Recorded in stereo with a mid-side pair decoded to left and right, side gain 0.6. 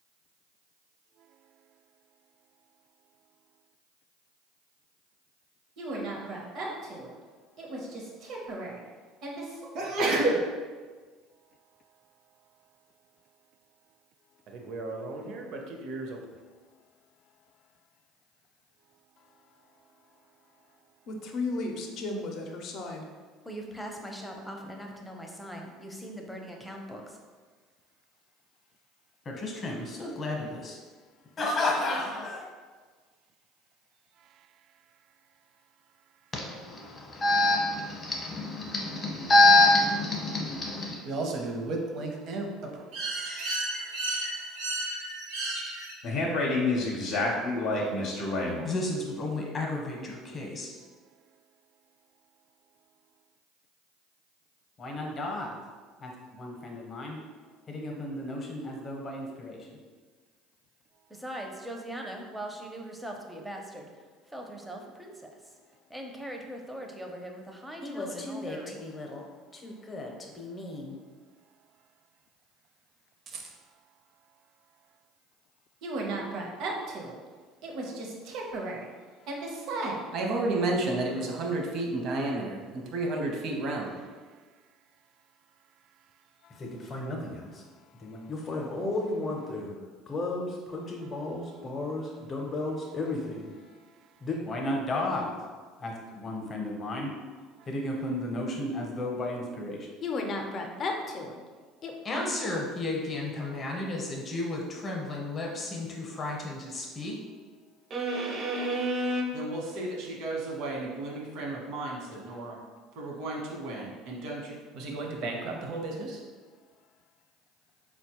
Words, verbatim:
You were not brought up to it. It was just temporary. And besides... I think we are alone here, but keep your ears open. With three leaps, Jim was at her side. Well, you've passed my shop often enough to know my sign. You've seen the burning account books. Sir Tristram is so glad of this. We also knew the width, length, and approach. The handwriting is exactly like Mister Lamb. Resistance would only aggravate your case. Why not God? Asked one friend of mine, hitting upon the notion as though by inspiration. Besides, Josiana, while she knew herself to be a bastard, felt herself a princess, and carried her authority over him with a high tone. He was too big to be little, too good to be mean. You were not brought up to it. It was just temporary. And besides... I've already mentioned that it was one hundred feet in diameter and three hundred feet round. If they could find nothing else, they might... You'll find all you want there. Clubs, punching balls, bars, dumbbells, everything. Did... Why not dogs? Asked one friend of mine, hitting upon the notion as though by inspiration. You were not brought up to it. It Answer, he again commanded, as the Jew with trembling lips seemed too frightened to speak. Then we'll see that she goes away in a gloomy frame of mind, said Nora, for we're going to win, and don't you... Was he going to bankrupt the whole business?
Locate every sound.
5.8 s a woman speaking: 65° right, 0.7 m
9.8 s a sneeze: 60° right, 0.8 m
14.5 s a man speaking: 65° right, 0.6 m
21.1 s a woman speaking: 60° left, 0.5 m
23.4 s a woman speaking: 10° left, 0.6 m
29.2 s a man speaking: 35° left, 0.8 m
31.4 s laughter: 35° left, 0.8 m
36.3 s an alarm: 30° left, 0.7 m
41.0 s a man speaking: 50° right, 0.6 m
42.9 s a bird: 70° right, 0.8 m
46.0 s a man speaking: 65° left, 0.6 m
48.6 s a woman speaking: 35° left, 0.8 m
54.8 s a man speaking: 40° left, 0.7 m
61.1 s a woman speaking: 5° right, 0.5 m
67.8 s a woman speaking: 30° left, 0.6 m
73.3 s a rattle: 45° right, 0.5 m
75.8 s a woman speaking: 65° right, 0.7 m
80.1 s a man speaking: 55° right, 0.7 m
86.5 s a man speaking: 30° left, 0.7 m
88.3 s a man speaking: 30° left, 0.6 m
94.5 s a man speaking: 35° left, 0.7 m
100.0 s a woman speaking: 45° left, 0.5 m
102.0 s a woman speaking: 30° left, 0.7 m
107.9 s a violin: 45° right, 0.5 m
109.3 s a woman speaking: 70° right, 0.9 m
114.7 s a man speaking: 65° right, 0.7 m